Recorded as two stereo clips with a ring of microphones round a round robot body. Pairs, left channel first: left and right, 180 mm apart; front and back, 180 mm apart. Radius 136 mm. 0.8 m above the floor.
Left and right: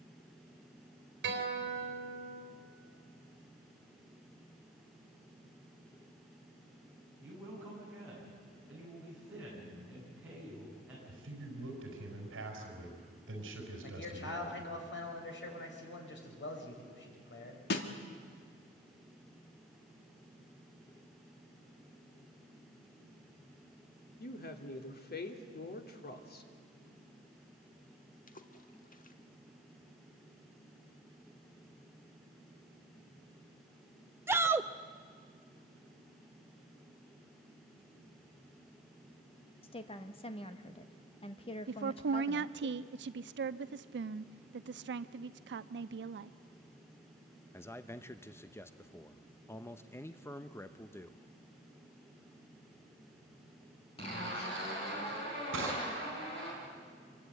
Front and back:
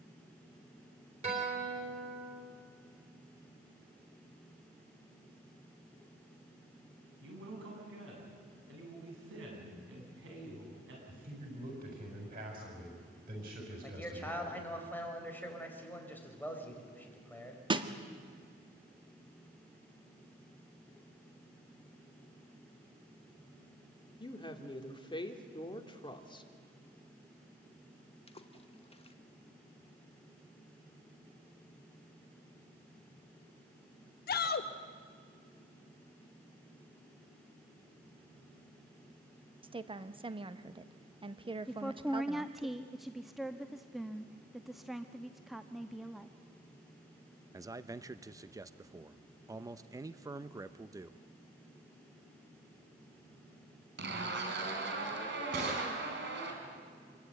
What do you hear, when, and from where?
1.2 s a guitar: 120° right, 3.5 m
7.2 s a man speaking: 175° right, 8.5 m
11.1 s a man speaking: 125° right, 4.5 m
13.8 s a man speaking: 80° left, 5.5 m
17.7 s a snare drum: 120° left, 1.7 m
24.2 s a woman speaking: 65° left, 3 m
28.3 s a splash: 55° left, 1.6 m
34.3 s a shout: 15° right, 0.8 m
39.6 s a woman speaking: 135° left, 1.3 m
41.7 s a woman speaking: 90° right, 0.8 m
47.5 s a man speaking: 145° left, 0.8 m
54.0 s a zipper: 160° left, 5 m
55.5 s crushing: 125° right, 5.5 m